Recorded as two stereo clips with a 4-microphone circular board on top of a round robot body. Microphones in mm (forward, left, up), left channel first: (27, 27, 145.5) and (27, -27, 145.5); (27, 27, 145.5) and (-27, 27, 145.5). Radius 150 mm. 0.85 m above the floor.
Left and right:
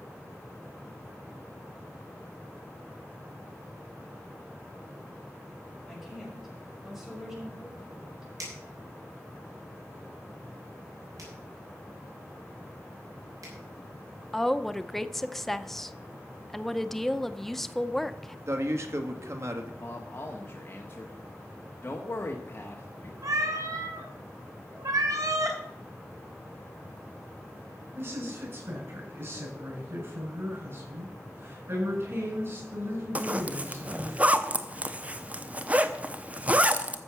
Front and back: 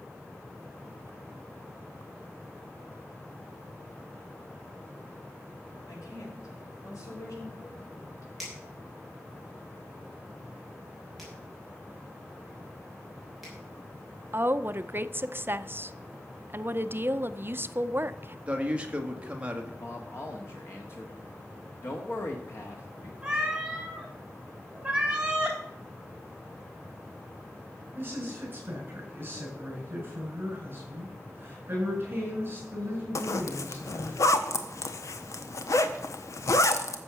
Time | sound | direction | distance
5.9 | a woman speaking | straight ahead | 7 m
8.4 | a finger snap | 90° right | 6 m
14.3 | a woman speaking | 175° left | 0.8 m
18.5 | a man speaking | 115° right | 1.9 m
19.8 | a man speaking | 35° left | 1.5 m
23.2 | a cat meowing | 105° right | 1.7 m
27.9 | a woman speaking | 130° right | 7.5 m
33.1 | a zipper | 25° right | 0.9 m